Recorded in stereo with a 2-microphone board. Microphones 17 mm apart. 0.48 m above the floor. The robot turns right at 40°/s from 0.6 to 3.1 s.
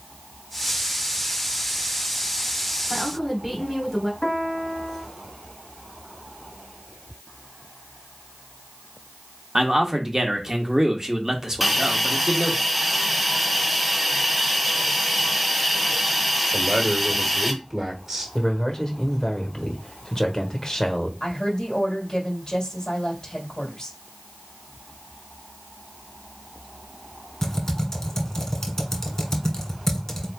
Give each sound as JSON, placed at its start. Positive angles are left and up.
{"t": 2.9, "sound": "a woman speaking", "side_deg": -5, "distance_m": 1.8}
{"t": 4.2, "sound": "a piano", "side_deg": 45, "distance_m": 1.5}
{"t": 9.6, "sound": "a man speaking", "side_deg": -20, "distance_m": 1.0}
{"t": 11.6, "sound": "a hiss", "side_deg": 0, "distance_m": 1.4}
{"t": 16.5, "sound": "a man speaking", "side_deg": -10, "distance_m": 1.1}
{"t": 18.4, "sound": "a man speaking", "side_deg": 50, "distance_m": 1.3}
{"t": 21.2, "sound": "a woman speaking", "side_deg": 45, "distance_m": 2.0}
{"t": 27.4, "sound": "typing on a keyboard", "side_deg": 25, "distance_m": 1.4}